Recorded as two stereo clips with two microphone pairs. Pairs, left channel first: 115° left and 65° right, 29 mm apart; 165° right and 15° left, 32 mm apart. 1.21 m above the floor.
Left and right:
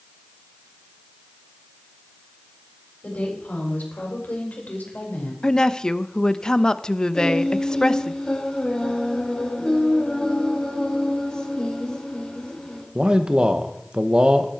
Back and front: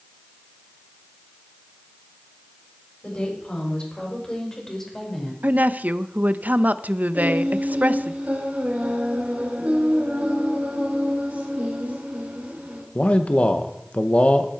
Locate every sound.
3.0 s a woman speaking: 145° left, 6.5 m; by 5.3 s 120° left, 5 m
5.4 s a woman speaking: 45° left, 0.6 m
7.1 s singing: 50° left, 3.5 m
12.9 s a man speaking: 120° right, 1.4 m